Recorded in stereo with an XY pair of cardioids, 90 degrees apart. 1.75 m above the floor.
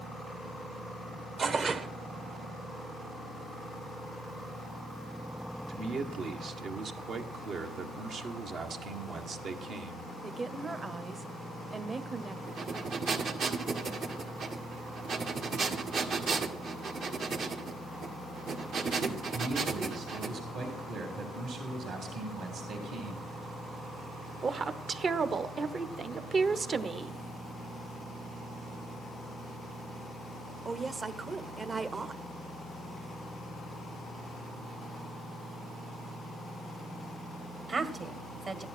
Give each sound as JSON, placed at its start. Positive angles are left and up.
{"t": 1.4, "sound": "tearing paper", "azimuth_deg": -50, "distance_m": 1.4}
{"t": 5.7, "sound": "a man speaking", "azimuth_deg": -70, "distance_m": 1.6}
{"t": 10.2, "sound": "a woman speaking", "azimuth_deg": -35, "distance_m": 1.0}
{"t": 12.4, "sound": "breathing", "azimuth_deg": -65, "distance_m": 1.8}
{"t": 19.3, "sound": "a man speaking", "azimuth_deg": -70, "distance_m": 3.0}
{"t": 24.4, "sound": "a woman speaking", "azimuth_deg": -45, "distance_m": 1.0}
{"t": 30.6, "sound": "a woman speaking", "azimuth_deg": -35, "distance_m": 0.9}
{"t": 37.7, "sound": "a woman speaking", "azimuth_deg": -45, "distance_m": 1.7}